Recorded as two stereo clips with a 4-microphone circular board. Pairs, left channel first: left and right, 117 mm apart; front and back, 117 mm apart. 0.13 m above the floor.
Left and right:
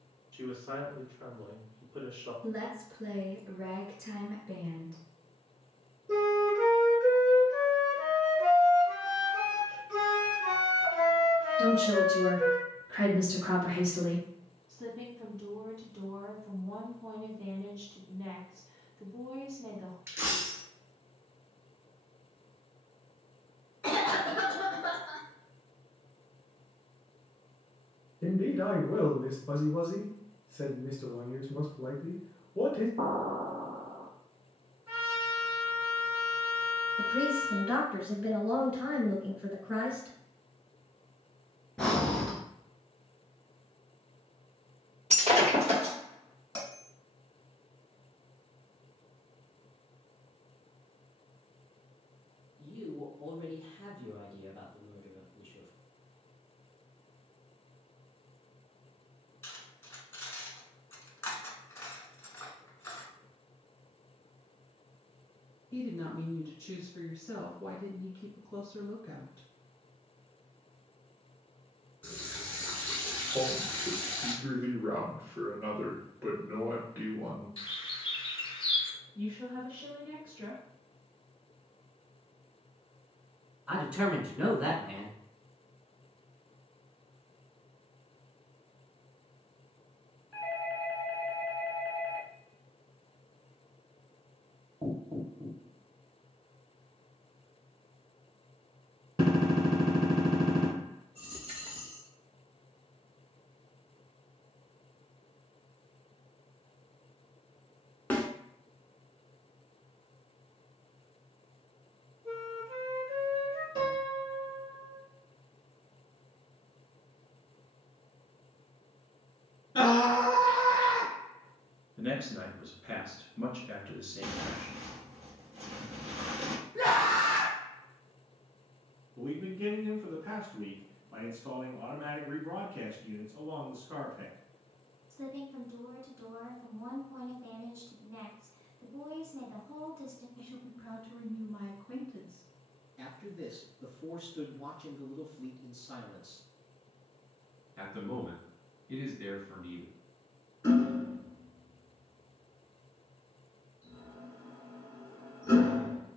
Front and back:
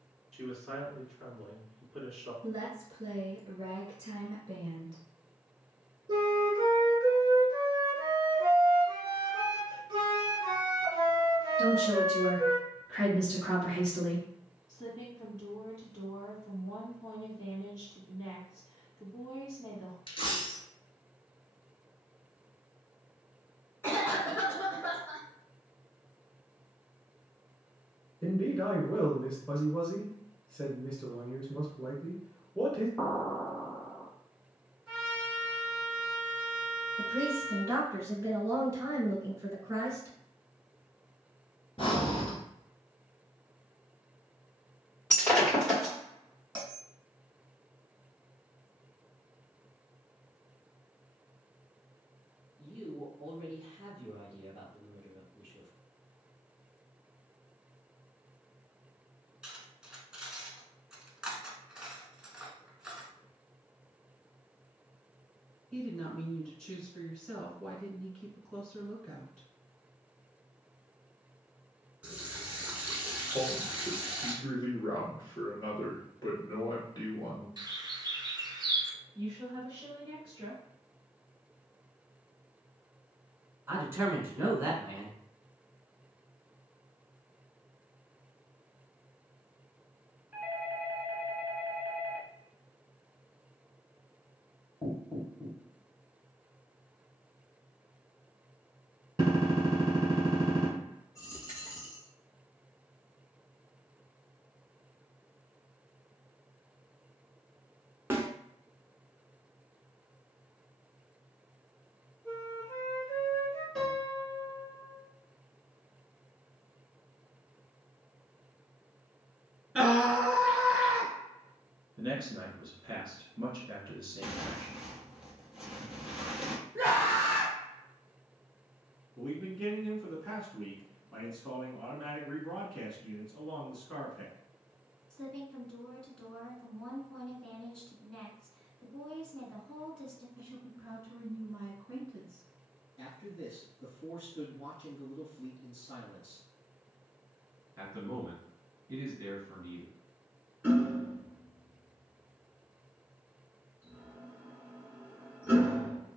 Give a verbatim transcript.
She was silently trembling. He put a shawl... Let's play Ragtime Band. Don't show it to her, cried Mister Cropper hastily. Slipping from door to door, from one point of vantage to the next, the boys made the... Indeed I will, Miss Fuzzy Wuzzy, said Mister Longears most politely. What is... The priests and doctors have been a long time looking for the Christ. You already have your idea about the murder of Bishop. He did not mean you to choose for yourself. Why didn't he keep a closer lookout? Holmes looked eagerly round for another, but no empty one. You shall have a shilling extra. I determined to know that man. The next night was passed much after the same fashion. We've been getting them for the past week by installing automatic rebroadcast units along the scar path. Slipping from door to door, from one point of vantage to the next, the boys made the whole distance... I shall be proud to renew my acquaintance. After this, the four stood watching the little fleet in silence. At the moment, it is air for neither.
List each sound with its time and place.
0.3 s a man speaking: 85° right, 1.9 m
2.4 s a woman speaking: 150° right, 1.6 m
6.1 s a flute: 165° right, 1.6 m
11.6 s a woman speaking: 80° right, 1.7 m
14.7 s a woman speaking: 50° right, 1.9 m
20.1 s a dropped coin: 25° right, 0.7 m
23.8 s a cough: 35° left, 1.4 m
28.2 s a man speaking: 65° left, 1.3 m
33.0 s an explosion: 80° right, 0.7 m
34.9 s a trumpet: 105° right, 1.4 m
37.0 s a woman speaking: 155° right, 1.1 m
41.8 s breathing: 5° left, 0.9 m
45.1 s breaking glass: 75° right, 1.8 m
46.5 s a bell: 160° left, 1.2 m
52.6 s a woman speaking: 70° right, 1.9 m
59.4 s cutlery clinking: 110° left, 0.7 m
65.7 s a woman speaking: 75° left, 1.5 m
72.0 s a running tap: 130° left, 0.8 m
73.3 s a man speaking: 30° right, 1.6 m
77.6 s a bird: 125° left, 0.5 m
79.2 s a woman speaking: 140° right, 1.5 m
83.7 s a man speaking: 155° right, 1.1 m
90.3 s a doorbell: 160° left, 1.7 m
94.8 s knocking: 35° right, 2.0 m
99.2 s a gunshot: 135° right, 1.5 m
101.2 s a dropped coin: 60° right, 1.3 m
108.1 s a snare drum: 145° left, 0.7 m
112.2 s a flute: 70° right, 0.9 m
113.8 s a piano: 85° right, 1.6 m
119.8 s a scream: 90° left, 1.4 m
122.0 s a man speaking: 160° right, 1.5 m
124.2 s tearing paper: 95° right, 0.9 m
126.8 s a scream: 120° right, 1.6 m
129.2 s a man speaking: 75° right, 1.1 m
135.1 s a woman speaking: 75° right, 1.2 m
140.4 s a woman speaking: 155° left, 1.2 m
143.0 s a man speaking: 10° right, 1.9 m
147.8 s a man speaking: 135° right, 1.9 m
150.6 s hammering: 115° left, 1.4 m